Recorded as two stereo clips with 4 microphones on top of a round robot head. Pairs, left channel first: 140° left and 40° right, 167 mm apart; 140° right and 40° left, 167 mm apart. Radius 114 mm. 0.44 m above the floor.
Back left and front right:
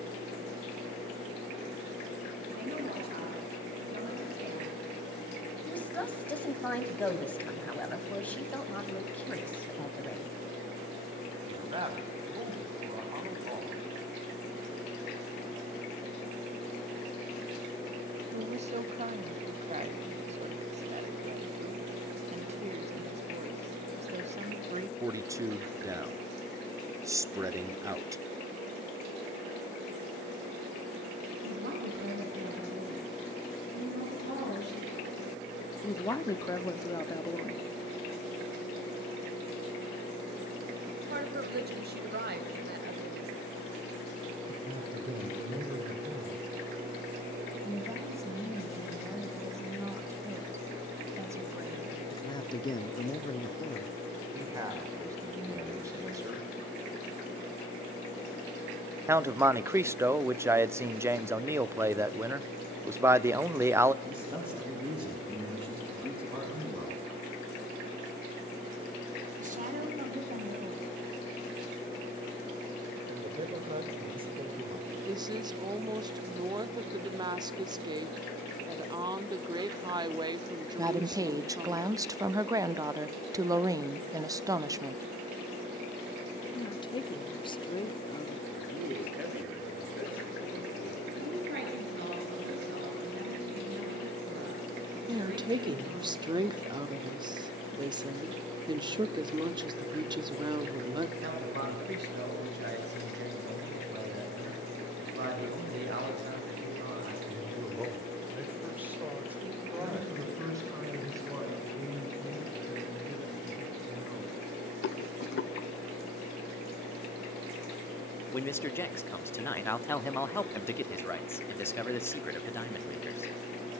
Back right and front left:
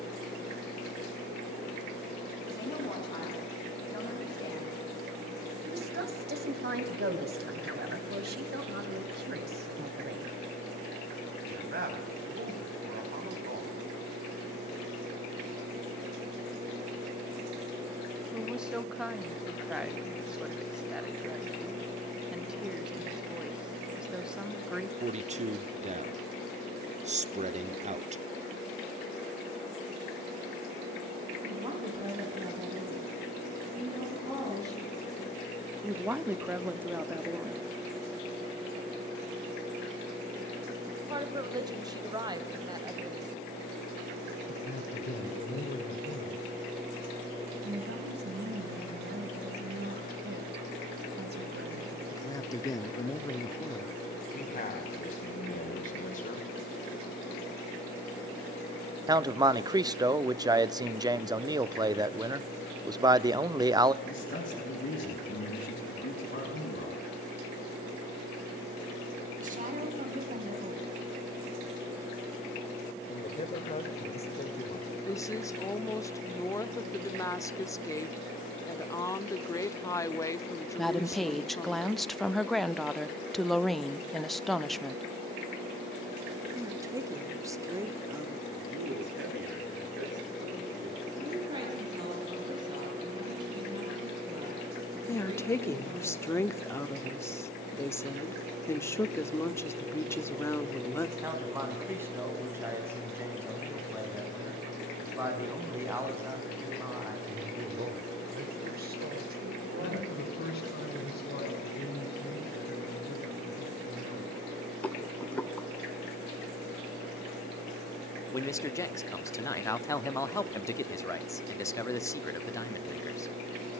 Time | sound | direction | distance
2.5 | a woman speaking | 75° right | 4.5 m
5.7 | a woman speaking | 60° left | 3.5 m
11.4 | a man speaking | 15° left | 4 m
18.3 | a woman speaking | 40° right | 1.3 m
25.0 | a man speaking | 25° left | 1.2 m
31.4 | a woman speaking | 20° right | 4.5 m
33.7 | a woman speaking | 30° right | 9.5 m
35.8 | a woman speaking | 100° left | 0.9 m
41.1 | a woman speaking | 25° right | 2.5 m
44.5 | a man speaking | 100° right | 2.5 m
47.6 | a woman speaking | 30° left | 3 m
52.1 | a man speaking | 170° left | 0.8 m
54.3 | a man speaking | 110° right | 2.5 m
59.1 | a man speaking | 15° left | 0.8 m
64.0 | a man speaking | 105° right | 5 m
69.4 | a woman speaking | straight ahead | 4.5 m
73.1 | a man speaking | 95° right | 2 m
75.0 | a woman speaking | 85° right | 0.8 m
80.8 | a woman speaking | 50° right | 0.8 m
86.5 | a woman speaking | 100° left | 0.9 m
88.5 | a man speaking | 40° left | 10 m
91.2 | a woman speaking | 25° right | 9 m
95.1 | a woman speaking | 80° right | 1.4 m
101.2 | a man speaking | 35° right | 4.5 m
107.3 | a man speaking | 40° left | 3 m
109.8 | a man speaking | 115° right | 6 m
114.8 | a rattle | 140° left | 0.8 m
118.3 | a man speaking | 175° right | 1.0 m